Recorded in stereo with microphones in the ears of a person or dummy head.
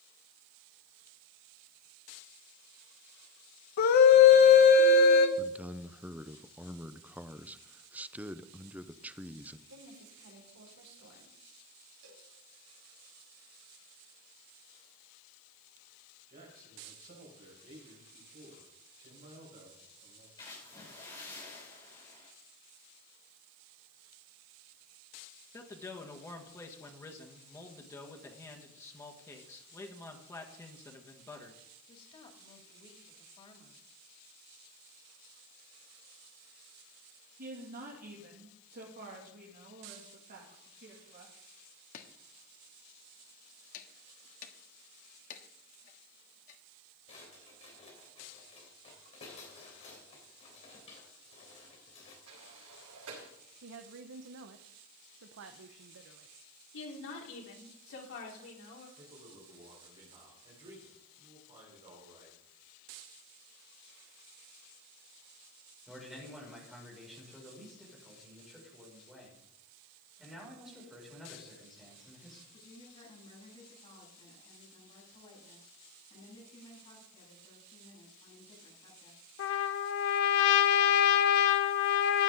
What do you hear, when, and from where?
3.8 s a scream: 50° left (ahead or behind), 1.2 m
5.4 s a man speaking: 5° right (ahead or behind), 0.7 m
9.7 s a woman speaking: 85° right, 4 m
12.0 s a cowbell: 70° right (ahead or behind), 3 m
16.3 s a man speaking: 45° right (ahead or behind), 6.5 m
20.4 s a splash: 20° left (ahead or behind), 6 m
25.5 s a man speaking: 20° left (ahead or behind), 1.8 m
31.9 s a woman speaking: 35° left (ahead or behind), 2.5 m
37.4 s a woman speaking: 45° right (ahead or behind), 2.5 m
41.9 s chopping: 50° left (ahead or behind), 1.5 m
47.1 s a drawer: 35° left (ahead or behind), 3.5 m
52.3 s a sliding door: 80° right, 5 m
53.6 s a woman speaking: 60° right (ahead or behind), 0.9 m
56.7 s a woman speaking: 80° left, 4 m
59.0 s a man speaking: 30° right (ahead or behind), 4.5 m
65.9 s a man speaking: 5° right (ahead or behind), 6 m
72.5 s a woman speaking: 30° left (ahead or behind), 8.5 m
79.4 s a trumpet: 70° left (ahead or behind), 1.0 m